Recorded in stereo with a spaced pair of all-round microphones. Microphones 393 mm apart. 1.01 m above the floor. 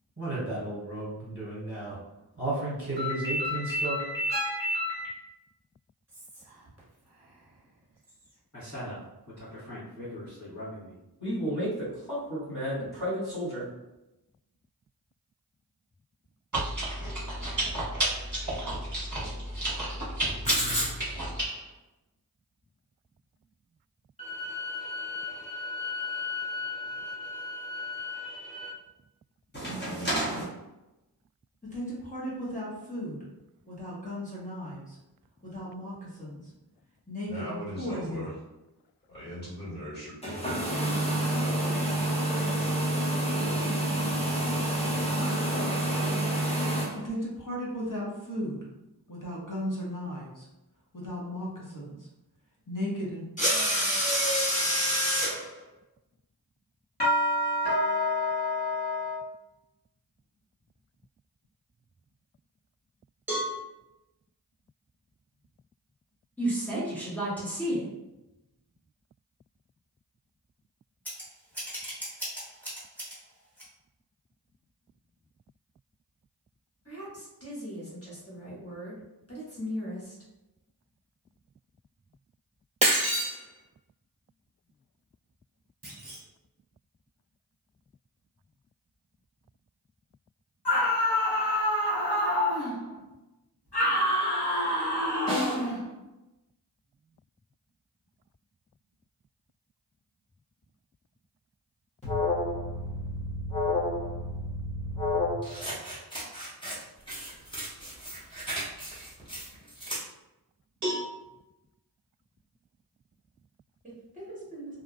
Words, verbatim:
What had that old rogue been doing now? Offering Kitty his eighteenth story? I sat up, with Doctor Frank vigorously rubbing me. We will make the Clockwork Man a private soldier. But they departed without food, without guns or knives, without moccasins, naked now it is over. I enter the nursery. They departed without food, without guns or knives, without moccasins, naked and... You said you should like to see it. Perhaps dizzy isn't just the right word, but it's nearest.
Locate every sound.
0.2 s a man speaking: 35° right (ahead or behind), 1.5 m
3.0 s a ringtone: 30° left (ahead or behind), 1.3 m
4.3 s a violin: 40° left (ahead or behind), 0.9 m
6.1 s whispering: 40° right (ahead or behind), 1.3 m
8.5 s a man speaking: 45° left (ahead or behind), 1.2 m
11.2 s a man speaking: 75° left (ahead or behind), 1.9 m
16.5 s chewing: 45° right (ahead or behind), 0.9 m
20.4 s writing: 15° left (ahead or behind), 0.9 m
24.2 s a violin: 15° left (ahead or behind), 1.0 m
29.5 s a crack: 25° left (ahead or behind), 1.0 m
31.6 s a woman speaking: 20° left (ahead or behind), 1.1 m
37.3 s a man speaking: 25° left (ahead or behind), 1.5 m
40.2 s a hair dryer: 15° left (ahead or behind), 0.6 m
47.0 s a woman speaking: 50° left (ahead or behind), 0.7 m
53.4 s a drill: 20° left (ahead or behind), 0.8 m
57.0 s a doorbell: 25° left (ahead or behind), 1.5 m
63.3 s a cowbell: 5° right (ahead or behind), 1.1 m
66.4 s a woman speaking: 5° left (ahead or behind), 0.8 m
71.0 s scissors: 5° left (ahead or behind), 0.8 m
76.8 s a woman speaking: 35° left (ahead or behind), 1.0 m
82.8 s breaking glass: 15° right (ahead or behind), 0.8 m
85.8 s a clunk: 25° right (ahead or behind), 0.9 m
90.7 s a scream: 80° left, 1.1 m
95.3 s a snare drum: 40° left (ahead or behind), 1.6 m
102.0 s an alarm: 15° left (ahead or behind), 1.1 m
105.4 s scissors: 10° left (ahead or behind), 0.9 m
110.8 s a cowbell: 45° right (ahead or behind), 0.7 m
113.8 s a woman speaking: 20° right (ahead or behind), 1.0 m